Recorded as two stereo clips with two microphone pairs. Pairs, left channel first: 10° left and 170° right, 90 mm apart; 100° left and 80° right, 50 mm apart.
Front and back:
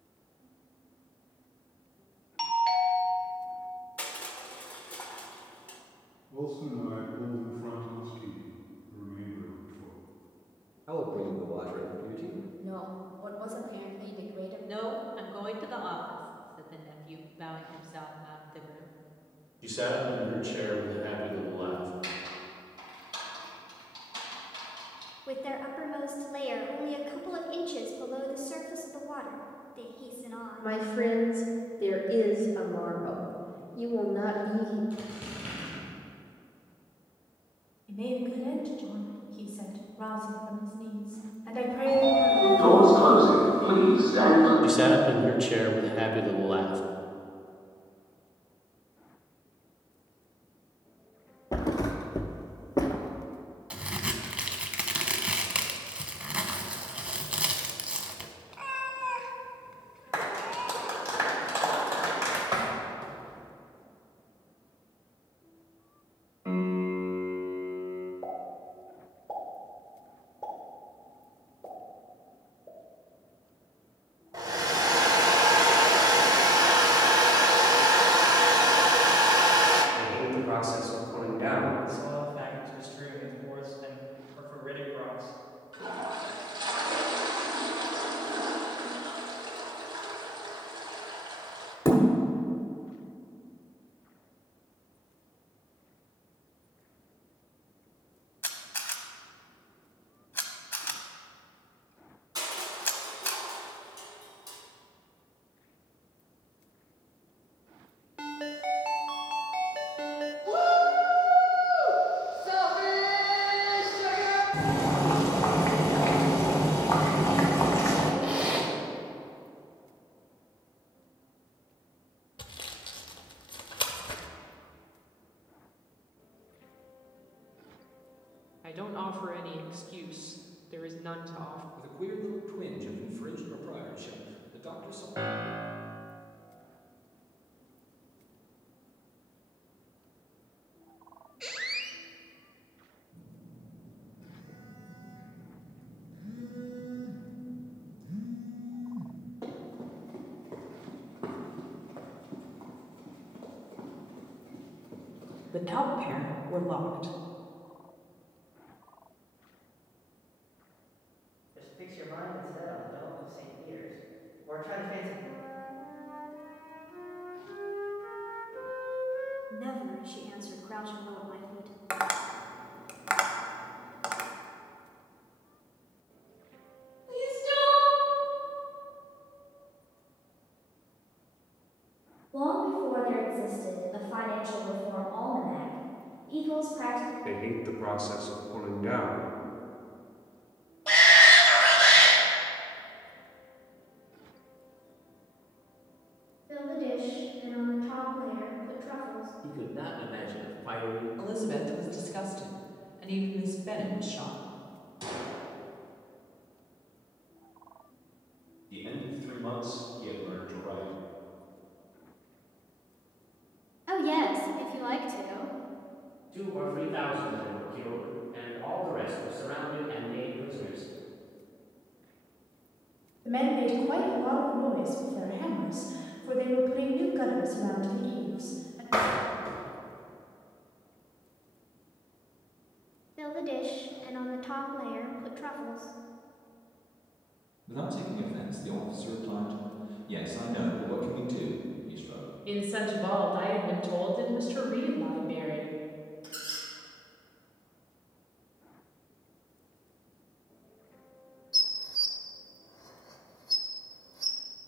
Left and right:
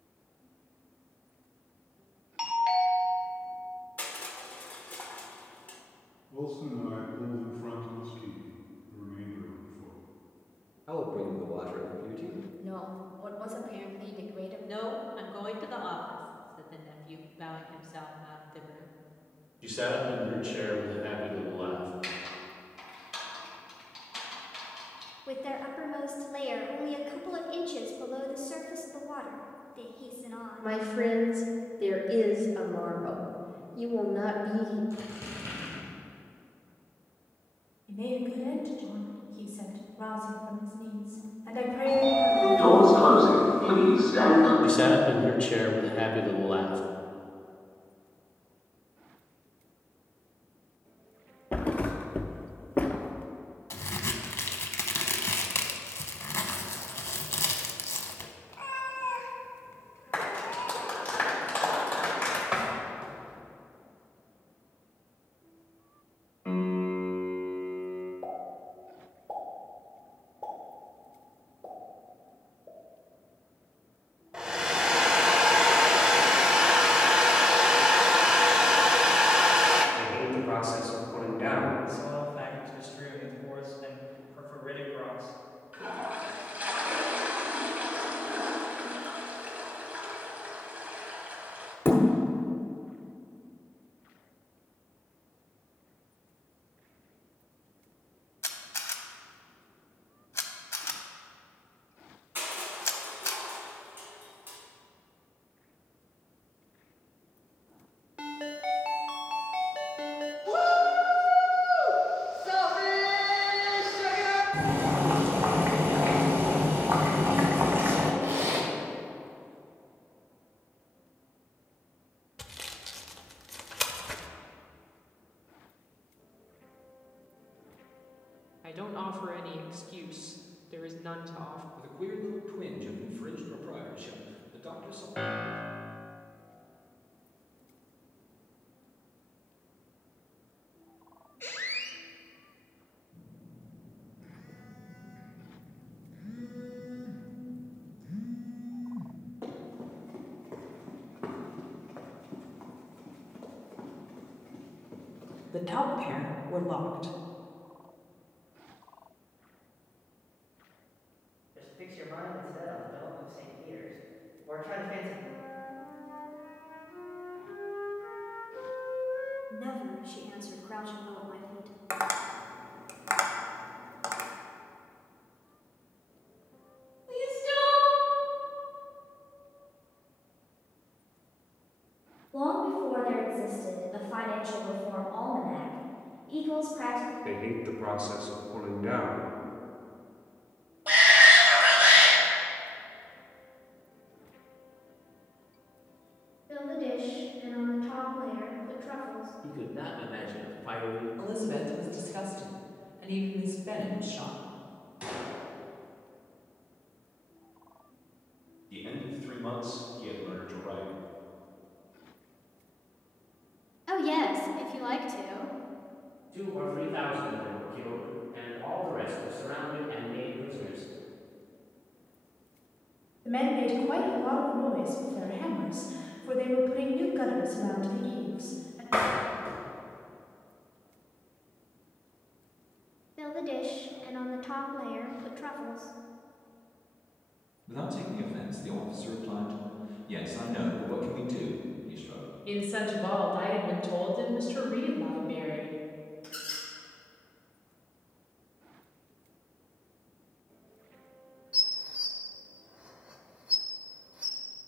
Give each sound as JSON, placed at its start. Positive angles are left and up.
{"t": 2.4, "sound": "a doorbell", "azimuth_deg": -70, "distance_m": 1.2}
{"t": 4.0, "sound": "crushing", "azimuth_deg": 75, "distance_m": 0.8}
{"t": 6.3, "sound": "a man speaking", "azimuth_deg": 135, "distance_m": 2.0}
{"t": 10.9, "sound": "a man speaking", "azimuth_deg": -165, "distance_m": 0.8}
{"t": 12.6, "sound": "a woman speaking", "azimuth_deg": -155, "distance_m": 1.2}
{"t": 14.7, "sound": "a woman speaking", "azimuth_deg": 140, "distance_m": 0.8}
{"t": 19.6, "sound": "a man speaking", "azimuth_deg": -140, "distance_m": 1.8}
{"t": 22.0, "sound": "typing on a keyboard", "azimuth_deg": -165, "distance_m": 2.0}
{"t": 25.3, "sound": "a woman speaking", "azimuth_deg": 65, "distance_m": 0.8}
{"t": 30.6, "sound": "a woman speaking", "azimuth_deg": 10, "distance_m": 1.0}
{"t": 34.9, "sound": "a squeak", "azimuth_deg": -95, "distance_m": 2.5}
{"t": 37.9, "sound": "a woman speaking", "azimuth_deg": 90, "distance_m": 1.3}
{"t": 41.9, "sound": "a sliding door", "azimuth_deg": 180, "distance_m": 2.0}
{"t": 44.6, "sound": "a man speaking", "azimuth_deg": 120, "distance_m": 0.7}
{"t": 51.5, "sound": "a thud", "azimuth_deg": 50, "distance_m": 0.7}
{"t": 53.7, "sound": "a crack", "azimuth_deg": 115, "distance_m": 0.6}
{"t": 58.5, "sound": "a cat meowing", "azimuth_deg": 110, "distance_m": 0.7}
{"t": 60.1, "sound": "a clap", "azimuth_deg": 145, "distance_m": 1.8}
{"t": 62.5, "sound": "a door slam", "azimuth_deg": -150, "distance_m": 1.2}
{"t": 66.5, "sound": "a piano", "azimuth_deg": 150, "distance_m": 1.2}
{"t": 68.2, "sound": "a pop", "azimuth_deg": -60, "distance_m": 1.5}
{"t": 74.3, "sound": "a hair dryer", "azimuth_deg": -150, "distance_m": 0.7}
{"t": 80.0, "sound": "a man speaking", "azimuth_deg": 160, "distance_m": 2.0}
{"t": 81.8, "sound": "a man speaking", "azimuth_deg": 155, "distance_m": 1.9}
{"t": 85.7, "sound": "a toilet flushing", "azimuth_deg": -135, "distance_m": 0.7}
{"t": 91.8, "sound": "a thud", "azimuth_deg": 65, "distance_m": 1.3}
{"t": 98.4, "sound": "a camera shutter", "azimuth_deg": 75, "distance_m": 0.6}
{"t": 102.3, "sound": "crushing", "azimuth_deg": -125, "distance_m": 1.7}
{"t": 108.2, "sound": "a ringtone", "azimuth_deg": -110, "distance_m": 0.6}
{"t": 110.5, "sound": "a shout", "azimuth_deg": -175, "distance_m": 2.5}
{"t": 114.5, "sound": "boiling", "azimuth_deg": -45, "distance_m": 1.2}
{"t": 118.2, "sound": "a zipper", "azimuth_deg": -95, "distance_m": 1.1}
{"t": 122.4, "sound": "sawing", "azimuth_deg": 10, "distance_m": 0.5}
{"t": 128.6, "sound": "a woman speaking", "azimuth_deg": -115, "distance_m": 0.8}
{"t": 131.8, "sound": "a man speaking", "azimuth_deg": -125, "distance_m": 1.6}
{"t": 135.2, "sound": "a piano", "azimuth_deg": -170, "distance_m": 0.6}
{"t": 141.4, "sound": "a squeak", "azimuth_deg": 110, "distance_m": 0.6}
{"t": 143.1, "sound": "a phone buzzing", "azimuth_deg": 175, "distance_m": 0.9}
{"t": 149.4, "sound": "running footsteps", "azimuth_deg": -115, "distance_m": 2.5}
{"t": 155.5, "sound": "a woman speaking", "azimuth_deg": -150, "distance_m": 0.9}
{"t": 161.6, "sound": "a man speaking", "azimuth_deg": -120, "distance_m": 2.5}
{"t": 165.2, "sound": "a flute", "azimuth_deg": 105, "distance_m": 1.4}
{"t": 169.5, "sound": "a woman speaking", "azimuth_deg": 130, "distance_m": 1.3}
{"t": 171.9, "sound": "tapping", "azimuth_deg": -95, "distance_m": 0.6}
{"t": 177.1, "sound": "crying", "azimuth_deg": 160, "distance_m": 2.5}
{"t": 182.3, "sound": "a woman speaking", "azimuth_deg": 180, "distance_m": 1.7}
{"t": 187.2, "sound": "a man speaking", "azimuth_deg": -60, "distance_m": 1.0}
{"t": 190.9, "sound": "a shout", "azimuth_deg": -65, "distance_m": 1.8}
{"t": 196.5, "sound": "a woman speaking", "azimuth_deg": 145, "distance_m": 2.0}
{"t": 199.4, "sound": "a man speaking", "azimuth_deg": 165, "distance_m": 1.2}
{"t": 201.2, "sound": "a woman speaking", "azimuth_deg": -90, "distance_m": 1.9}
{"t": 205.0, "sound": "a gunshot", "azimuth_deg": -140, "distance_m": 1.1}
{"t": 208.7, "sound": "a man speaking", "azimuth_deg": -175, "distance_m": 2.5}
{"t": 213.9, "sound": "a woman speaking", "azimuth_deg": 170, "distance_m": 0.9}
{"t": 216.3, "sound": "a man speaking", "azimuth_deg": -95, "distance_m": 2.0}
{"t": 223.2, "sound": "a woman speaking", "azimuth_deg": 145, "distance_m": 2.5}
{"t": 228.9, "sound": "a door slam", "azimuth_deg": -115, "distance_m": 2.0}
{"t": 233.2, "sound": "a woman speaking", "azimuth_deg": 70, "distance_m": 0.8}
{"t": 237.7, "sound": "a man speaking", "azimuth_deg": -155, "distance_m": 3.0}
{"t": 242.5, "sound": "a woman speaking", "azimuth_deg": 135, "distance_m": 1.5}
{"t": 246.2, "sound": "a squeak", "azimuth_deg": 165, "distance_m": 1.9}
{"t": 251.5, "sound": "dishes clattering", "azimuth_deg": -25, "distance_m": 0.7}